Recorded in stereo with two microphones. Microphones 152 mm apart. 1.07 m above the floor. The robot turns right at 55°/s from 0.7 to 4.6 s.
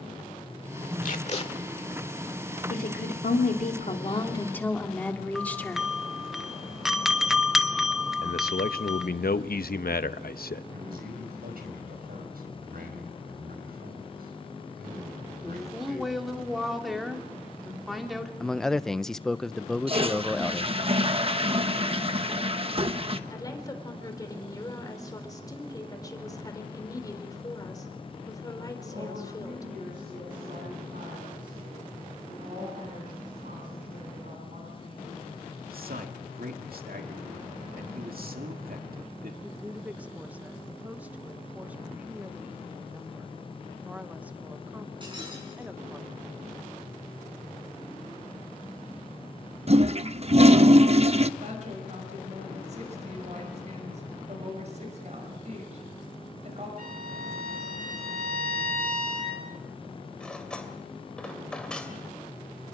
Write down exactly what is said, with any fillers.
If it could only be prolonged until Ahmed reached her. And the selection will be no easy matter, I said. We'll wait a little while there and find out. Among other things, he spoke of the Bogucharovo elder. At length, upon her getting nearer, I saw distinctly that she was heading immediately for us, with her light sails filled. Sight greatly staggered him, and he was so affected that Ludovic's forces, opposed to it, forced repeatedly in number, far less full of confidence and of heart. Battery mounted more than sixty light skins of over six gallons each, and all.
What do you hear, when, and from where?
1.0 s tape being pulled: 60° left (ahead or behind), 1.5 m; by 1.5 s 35° left (ahead or behind), 1.5 m
2.7 s a woman speaking: 65° left, 2 m; by 5.9 s 170° left, 2 m
5.3 s a doorbell: centre (ahead or behind), 0.9 m
8.2 s a man speaking: 80° left, 0.8 m
10.7 s a man speaking: 85° right, 5 m
15.4 s a woman speaking: centre (ahead or behind), 2 m
18.4 s a man speaking: 5° left (ahead or behind), 0.5 m
19.9 s a toilet flushing: 40° right (ahead or behind), 1.0 m
23.3 s a woman speaking: 25° left (ahead or behind), 4 m
28.8 s a woman speaking: 65° right (ahead or behind), 8 m
35.7 s a man speaking: 80° right, 2 m
39.4 s a woman speaking: 10° right (ahead or behind), 1.1 m
45.0 s breaking glass: 30° right (ahead or behind), 7.5 m
49.7 s a toilet flushing: 45° right (ahead or behind), 0.5 m
51.4 s a woman speaking: 50° right (ahead or behind), 6 m
56.8 s a violin: 60° right (ahead or behind), 5 m
60.2 s cutlery clinking: 5° left (ahead or behind), 2.5 m